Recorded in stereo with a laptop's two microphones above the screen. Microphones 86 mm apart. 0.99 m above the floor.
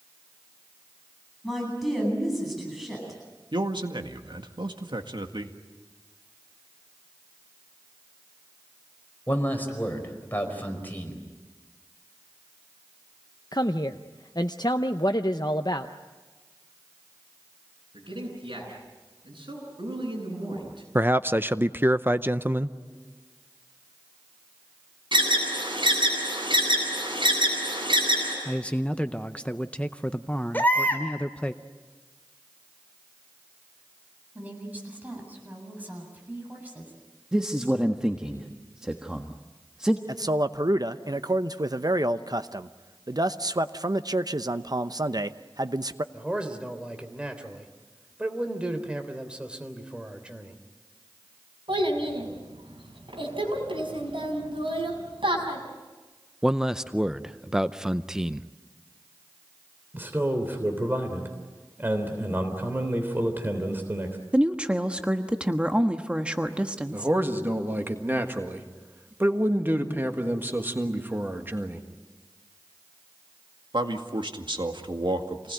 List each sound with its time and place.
1.4 s a woman speaking: centre (ahead or behind), 10 m
3.5 s a man speaking: 65° right (ahead or behind), 1.9 m
9.3 s a man speaking: 20° left (ahead or behind), 5 m
13.5 s a woman speaking: 50° left (ahead or behind), 0.6 m
17.9 s a man speaking: 70° right (ahead or behind), 9.5 m
20.9 s a man speaking: 25° right (ahead or behind), 0.6 m
25.1 s an alarm: 70° right (ahead or behind), 8 m
28.4 s a man speaking: 15° left (ahead or behind), 0.6 m
30.5 s a baby crying: 20° left (ahead or behind), 3 m
34.4 s a woman speaking: 20° right (ahead or behind), 7.5 m
37.3 s a man speaking: 10° right (ahead or behind), 1.4 m
40.1 s a man speaking: 50° right (ahead or behind), 0.8 m
46.1 s a man speaking: 10° right (ahead or behind), 3.5 m
51.7 s a child speaking: 85° right, 5 m
56.4 s a man speaking: 5° right (ahead or behind), 0.6 m
59.9 s a man speaking: 25° right (ahead or behind), 3 m
64.3 s a woman speaking: 15° right (ahead or behind), 1.3 m
66.9 s a man speaking: 25° right (ahead or behind), 1.6 m
73.7 s a man speaking: 65° right (ahead or behind), 2 m